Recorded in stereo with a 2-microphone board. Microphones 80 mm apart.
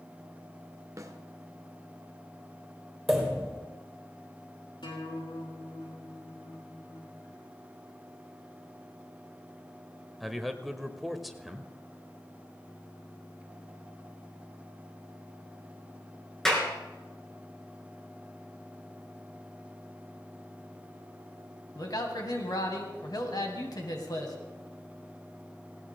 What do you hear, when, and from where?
1.0 s a snare drum: 40° right (ahead or behind), 1.9 m
3.1 s a pop: centre (ahead or behind), 3.5 m
4.8 s a guitar: 75° left (ahead or behind), 5 m
10.2 s a man speaking: centre (ahead or behind), 1.1 m
16.4 s a clap: 5° left (ahead or behind), 4 m
21.8 s a man speaking: 55° left (ahead or behind), 2 m